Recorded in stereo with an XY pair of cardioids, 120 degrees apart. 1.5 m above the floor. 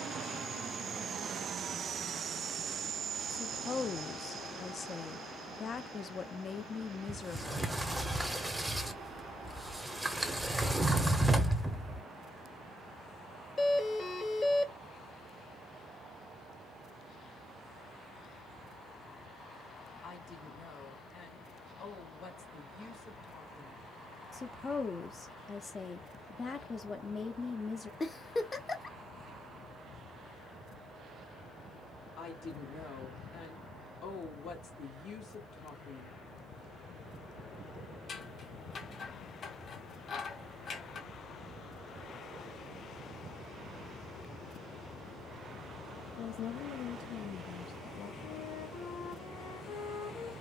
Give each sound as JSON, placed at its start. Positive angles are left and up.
{"t": 3.3, "sound": "a woman speaking", "azimuth_deg": 35, "distance_m": 0.5}
{"t": 7.1, "sound": "a sliding door", "azimuth_deg": -10, "distance_m": 0.7}
{"t": 13.6, "sound": "a doorbell", "azimuth_deg": 25, "distance_m": 0.9}
{"t": 20.0, "sound": "a woman speaking", "azimuth_deg": 50, "distance_m": 1.9}
{"t": 24.3, "sound": "a woman speaking", "azimuth_deg": 30, "distance_m": 0.6}
{"t": 28.0, "sound": "a giggle", "azimuth_deg": 20, "distance_m": 0.7}
{"t": 32.2, "sound": "a woman speaking", "azimuth_deg": 60, "distance_m": 1.1}
{"t": 38.1, "sound": "scissors", "azimuth_deg": 40, "distance_m": 1.4}
{"t": 46.2, "sound": "a woman speaking", "azimuth_deg": 65, "distance_m": 0.6}
{"t": 48.2, "sound": "a flute", "azimuth_deg": 65, "distance_m": 1.5}